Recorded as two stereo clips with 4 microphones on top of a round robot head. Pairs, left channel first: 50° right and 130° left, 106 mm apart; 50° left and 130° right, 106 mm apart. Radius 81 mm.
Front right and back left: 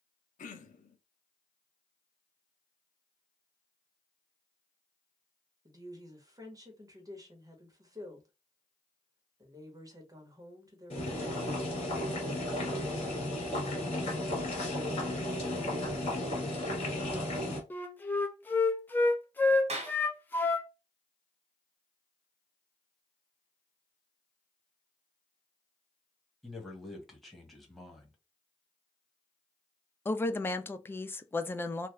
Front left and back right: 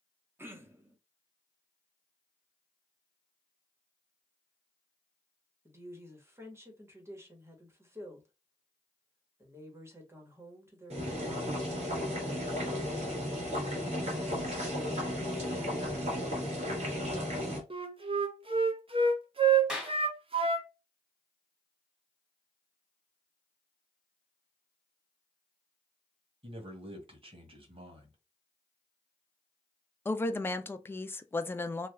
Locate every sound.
0.4 s throat clearing: 55° right, 0.6 m
5.7 s a woman speaking: 175° left, 1.3 m
10.9 s boiling: 95° right, 1.9 m
17.7 s a flute: 120° right, 0.8 m
19.7 s a clap: 150° left, 1.5 m
26.4 s a man speaking: 140° right, 1.7 m
30.1 s a woman speaking: straight ahead, 0.5 m